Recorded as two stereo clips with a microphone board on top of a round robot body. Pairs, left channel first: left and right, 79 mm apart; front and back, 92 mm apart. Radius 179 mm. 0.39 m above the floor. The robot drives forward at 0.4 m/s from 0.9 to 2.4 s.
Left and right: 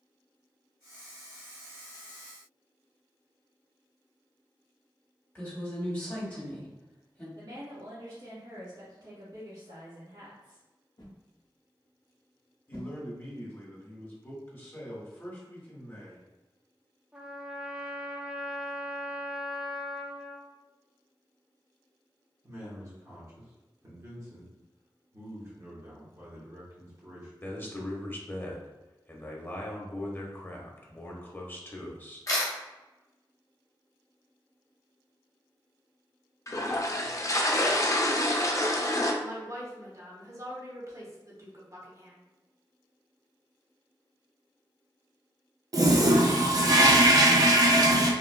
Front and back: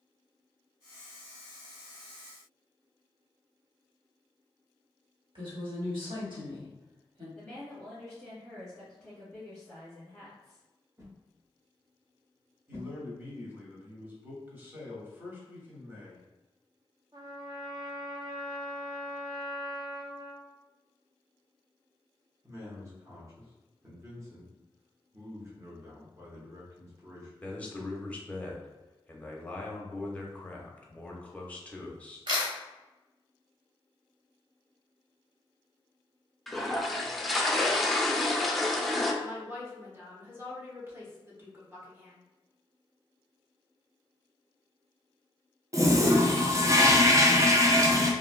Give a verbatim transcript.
This was a new sight to me. And the man that will understand her has got to take a bigger size in hats. He learned immediately that he was booked to sail the first week in May. The man was conscious, and Vincent, moved no doubt by the direct inspiration. Then as the river's bed, and they lie on board their craft, moored close to us. My wife, madame, has already replaced the Duke of Buckingham.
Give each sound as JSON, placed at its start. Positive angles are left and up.
{"t": 5.3, "sound": "a woman speaking", "azimuth_deg": 160, "distance_m": 1.7}
{"t": 7.3, "sound": "a woman speaking", "azimuth_deg": -85, "distance_m": 1.6}
{"t": 11.0, "sound": "a whoosh", "azimuth_deg": 120, "distance_m": 0.7}
{"t": 12.7, "sound": "a man speaking", "azimuth_deg": 130, "distance_m": 1.3}
{"t": 17.1, "sound": "a trumpet", "azimuth_deg": -170, "distance_m": 0.7}
{"t": 22.4, "sound": "a man speaking", "azimuth_deg": -130, "distance_m": 1.2}
{"t": 27.4, "sound": "a man speaking", "azimuth_deg": 60, "distance_m": 0.9}
{"t": 32.3, "sound": "a camera shutter", "azimuth_deg": 140, "distance_m": 0.5}
{"t": 36.5, "sound": "a toilet flushing", "azimuth_deg": 90, "distance_m": 0.6}
{"t": 39.2, "sound": "a woman speaking", "azimuth_deg": -125, "distance_m": 1.1}
{"t": 45.7, "sound": "a toilet flushing", "azimuth_deg": -125, "distance_m": 0.5}